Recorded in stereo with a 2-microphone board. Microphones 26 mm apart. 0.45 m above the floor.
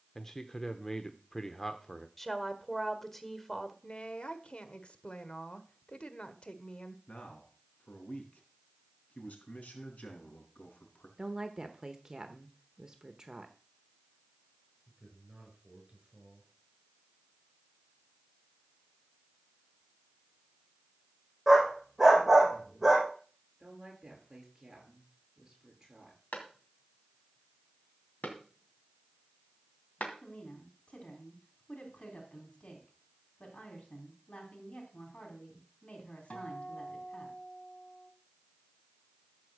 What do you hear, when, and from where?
0.1 s a man speaking: 10° left (ahead or behind), 0.9 m
2.2 s a woman speaking: 10° left (ahead or behind), 1.5 m
3.8 s a woman speaking: 40° left (ahead or behind), 1.2 m
7.1 s a man speaking: 70° left (ahead or behind), 4 m
11.2 s a woman speaking: 25° right (ahead or behind), 0.9 m
14.9 s a man speaking: 45° right (ahead or behind), 5.5 m
21.5 s a dog barking: 15° right (ahead or behind), 5.5 m
23.6 s a woman speaking: 20° right (ahead or behind), 7 m
26.3 s a clap: 75° left (ahead or behind), 3 m
30.2 s a woman speaking: 45° left (ahead or behind), 3.5 m
36.3 s a guitar: 50° left (ahead or behind), 3.5 m